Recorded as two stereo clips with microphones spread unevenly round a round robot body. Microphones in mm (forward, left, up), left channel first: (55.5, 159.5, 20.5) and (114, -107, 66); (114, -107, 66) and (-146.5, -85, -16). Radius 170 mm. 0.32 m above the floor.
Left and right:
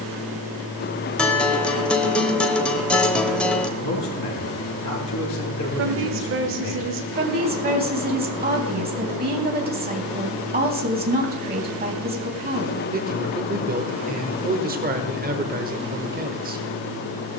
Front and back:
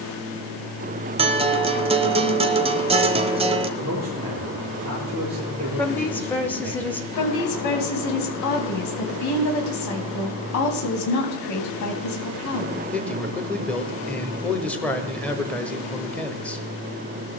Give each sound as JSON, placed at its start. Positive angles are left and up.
{"t": 1.2, "sound": "a guitar", "azimuth_deg": 175, "distance_m": 0.8}
{"t": 3.8, "sound": "a man speaking", "azimuth_deg": 110, "distance_m": 6.0}
{"t": 5.8, "sound": "a woman speaking", "azimuth_deg": -105, "distance_m": 1.1}
{"t": 7.2, "sound": "a woman speaking", "azimuth_deg": -20, "distance_m": 3.5}
{"t": 12.9, "sound": "a man speaking", "azimuth_deg": -120, "distance_m": 1.4}